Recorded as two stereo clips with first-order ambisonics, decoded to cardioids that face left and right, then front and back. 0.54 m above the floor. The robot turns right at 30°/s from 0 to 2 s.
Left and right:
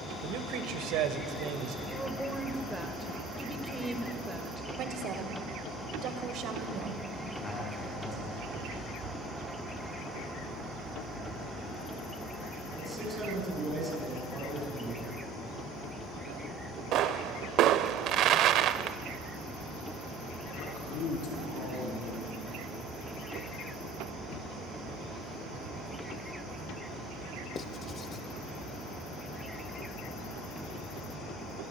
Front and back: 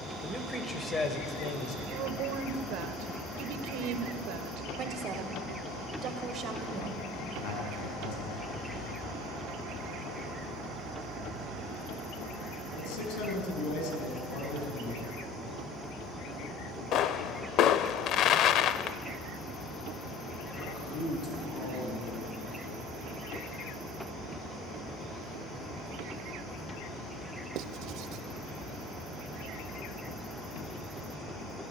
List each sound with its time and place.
0.2 s a man speaking: 90° right, 2 m; by 1.8 s 45° right, 2 m
1.9 s a woman speaking: 175° right, 1.6 m; by 4.7 s 170° right, 1.6 m
4.8 s a woman speaking: 130° right, 2.5 m
7.4 s a man speaking: 20° left, 6 m
12.8 s a man speaking: 10° right, 5 m
16.9 s a pop: 45° right, 0.5 m
20.6 s a man speaking: 65° left, 5 m
27.6 s writing: 155° left, 1.0 m